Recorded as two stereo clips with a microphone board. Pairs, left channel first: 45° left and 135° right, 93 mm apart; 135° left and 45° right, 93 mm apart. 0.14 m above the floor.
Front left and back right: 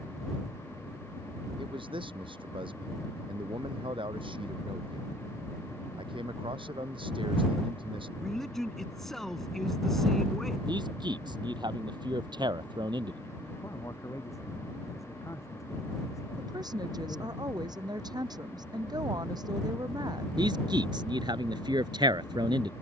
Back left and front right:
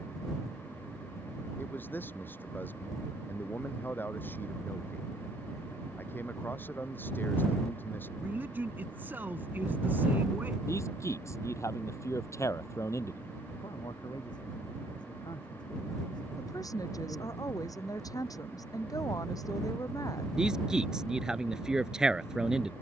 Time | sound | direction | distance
1.6 | a man speaking | 155° right | ?
8.2 | a man speaking | 35° right | ?
10.7 | a man speaking | 170° right | ?
13.6 | a man speaking | 100° left | ?
16.4 | a woman speaking | 175° right | ?
20.4 | a man speaking | 125° right | ?